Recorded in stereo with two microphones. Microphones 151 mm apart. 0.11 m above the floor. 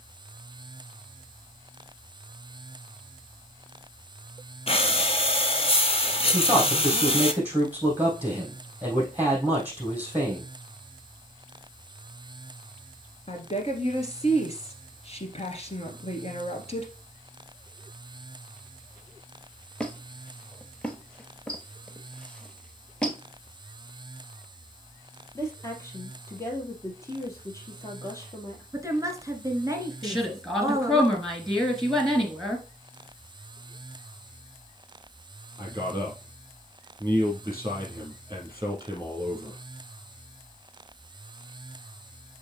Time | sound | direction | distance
4.7 | breathing | 40° left (ahead or behind) | 0.7 m
6.3 | a man speaking | 10° right (ahead or behind) | 4 m
13.3 | a woman speaking | 45° left (ahead or behind) | 2 m
19.8 | a squeak | 5° left (ahead or behind) | 1.2 m
25.4 | a woman speaking | 20° left (ahead or behind) | 2.5 m
28.7 | a woman speaking | 20° right (ahead or behind) | 1.1 m
30.0 | a woman speaking | centre (ahead or behind) | 1.7 m
35.6 | a man speaking | 20° right (ahead or behind) | 3.5 m